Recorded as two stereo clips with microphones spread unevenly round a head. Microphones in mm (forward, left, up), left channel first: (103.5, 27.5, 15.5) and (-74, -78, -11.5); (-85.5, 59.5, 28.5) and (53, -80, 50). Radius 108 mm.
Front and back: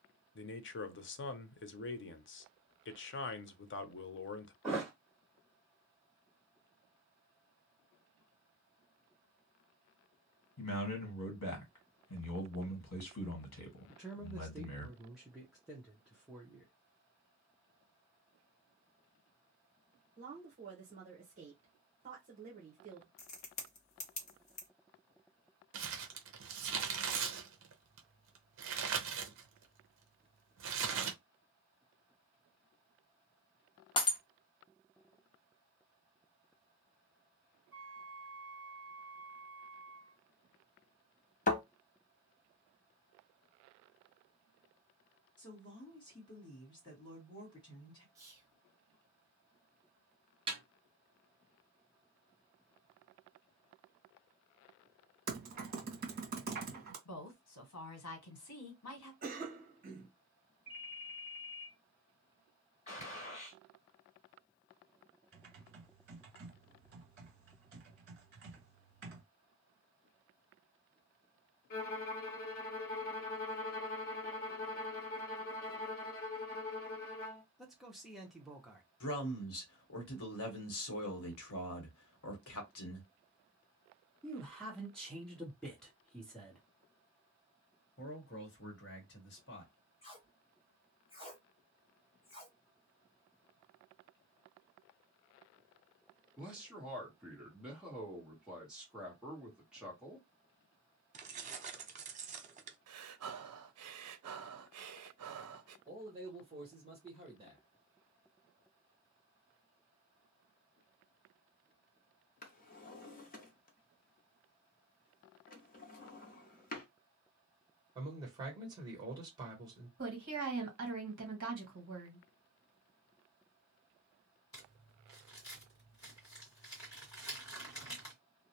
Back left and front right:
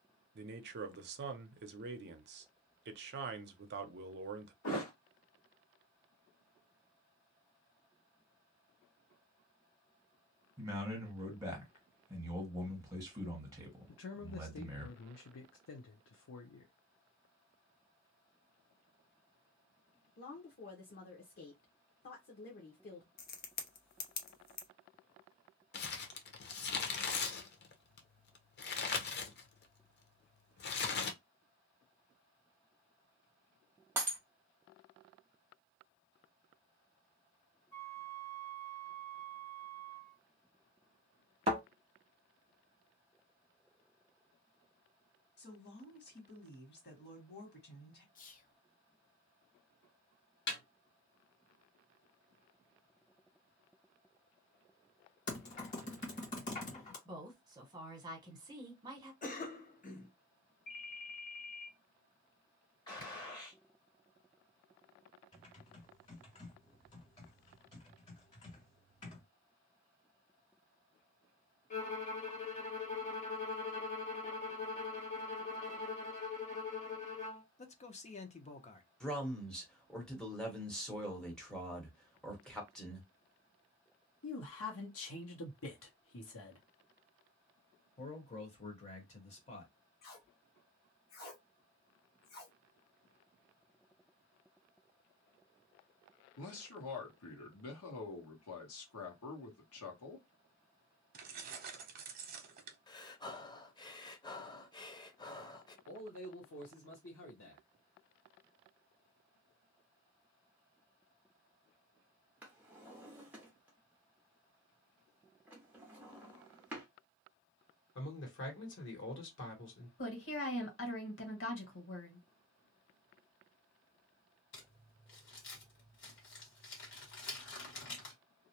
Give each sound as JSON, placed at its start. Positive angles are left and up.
{"t": 0.3, "sound": "a man speaking", "azimuth_deg": -5, "distance_m": 0.6}
{"t": 4.6, "sound": "a thud", "azimuth_deg": 115, "distance_m": 1.4}
{"t": 10.6, "sound": "a man speaking", "azimuth_deg": 30, "distance_m": 1.2}
{"t": 13.9, "sound": "a man speaking", "azimuth_deg": 125, "distance_m": 0.6}
{"t": 20.2, "sound": "a woman speaking", "azimuth_deg": 160, "distance_m": 0.7}
{"t": 23.2, "sound": "a crack", "azimuth_deg": 95, "distance_m": 0.6}
{"t": 25.7, "sound": "crumpling", "azimuth_deg": 175, "distance_m": 0.6}
{"t": 34.0, "sound": "breaking glass", "azimuth_deg": 15, "distance_m": 0.6}
{"t": 37.7, "sound": "a flute", "azimuth_deg": 130, "distance_m": 1.4}
{"t": 41.5, "sound": "a thud", "azimuth_deg": 5, "distance_m": 0.9}
{"t": 45.4, "sound": "a woman speaking", "azimuth_deg": 105, "distance_m": 1.5}
{"t": 48.1, "sound": "whispering", "azimuth_deg": 145, "distance_m": 0.7}
{"t": 50.5, "sound": "a snare drum", "azimuth_deg": 150, "distance_m": 1.4}
{"t": 55.3, "sound": "typing on a keyboard", "azimuth_deg": 175, "distance_m": 1.2}
{"t": 57.0, "sound": "a woman speaking", "azimuth_deg": 25, "distance_m": 1.1}
{"t": 59.2, "sound": "a cough", "azimuth_deg": 170, "distance_m": 0.9}
{"t": 60.7, "sound": "a ringtone", "azimuth_deg": 125, "distance_m": 0.9}
{"t": 62.9, "sound": "a gunshot", "azimuth_deg": 65, "distance_m": 1.3}
{"t": 65.3, "sound": "typing on a keyboard", "azimuth_deg": -175, "distance_m": 1.2}
{"t": 71.7, "sound": "a violin", "azimuth_deg": 75, "distance_m": 0.6}
{"t": 77.6, "sound": "a man speaking", "azimuth_deg": 130, "distance_m": 0.6}
{"t": 79.0, "sound": "a man speaking", "azimuth_deg": 50, "distance_m": 1.1}
{"t": 84.2, "sound": "a man speaking", "azimuth_deg": 120, "distance_m": 1.0}
{"t": 88.0, "sound": "a man speaking", "azimuth_deg": 75, "distance_m": 1.0}
{"t": 90.0, "sound": "tape being pulled", "azimuth_deg": 90, "distance_m": 0.7}
{"t": 96.4, "sound": "a man speaking", "azimuth_deg": 125, "distance_m": 1.1}
{"t": 101.1, "sound": "keys jangling", "azimuth_deg": -90, "distance_m": 0.6}
{"t": 102.9, "sound": "breathing", "azimuth_deg": -155, "distance_m": 0.5}
{"t": 105.9, "sound": "a man speaking", "azimuth_deg": 145, "distance_m": 0.9}
{"t": 112.4, "sound": "a drawer", "azimuth_deg": 30, "distance_m": 0.7}
{"t": 118.0, "sound": "a man speaking", "azimuth_deg": 140, "distance_m": 1.3}
{"t": 120.0, "sound": "a woman speaking", "azimuth_deg": 155, "distance_m": 1.4}
{"t": 124.5, "sound": "crumpling", "azimuth_deg": 105, "distance_m": 1.5}